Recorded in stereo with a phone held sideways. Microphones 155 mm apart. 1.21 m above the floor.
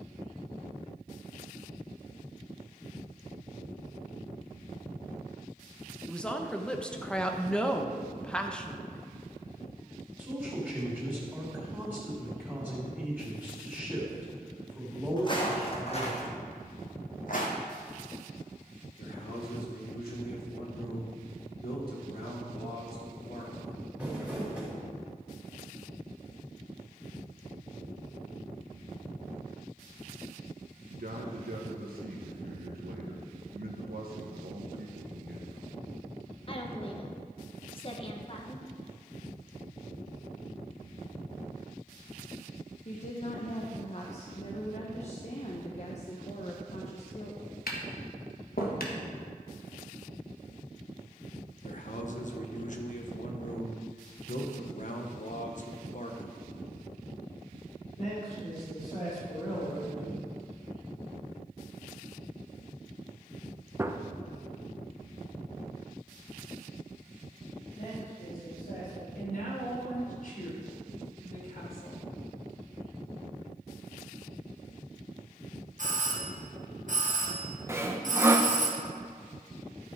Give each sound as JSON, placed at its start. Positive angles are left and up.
{"t": 6.1, "sound": "a woman speaking", "side_deg": 5, "distance_m": 0.8}
{"t": 10.2, "sound": "a man speaking", "side_deg": -10, "distance_m": 3.0}
{"t": 15.2, "sound": "footsteps", "side_deg": 30, "distance_m": 2.5}
{"t": 19.0, "sound": "a man speaking", "side_deg": 85, "distance_m": 3.5}
{"t": 24.0, "sound": "crumpling", "side_deg": -10, "distance_m": 2.5}
{"t": 30.9, "sound": "a man speaking", "side_deg": -75, "distance_m": 1.6}
{"t": 36.5, "sound": "a woman speaking", "side_deg": 35, "distance_m": 1.2}
{"t": 42.9, "sound": "a woman speaking", "side_deg": 50, "distance_m": 1.0}
{"t": 47.7, "sound": "tapping", "side_deg": 75, "distance_m": 1.3}
{"t": 51.6, "sound": "a man speaking", "side_deg": 55, "distance_m": 1.1}
{"t": 58.0, "sound": "a man speaking", "side_deg": 55, "distance_m": 3.0}
{"t": 63.8, "sound": "a gunshot", "side_deg": -15, "distance_m": 0.5}
{"t": 67.8, "sound": "a man speaking", "side_deg": 75, "distance_m": 3.0}
{"t": 69.2, "sound": "a woman speaking", "side_deg": 65, "distance_m": 3.5}
{"t": 75.8, "sound": "a doorbell", "side_deg": -55, "distance_m": 1.4}
{"t": 77.7, "sound": "sawing", "side_deg": -15, "distance_m": 0.7}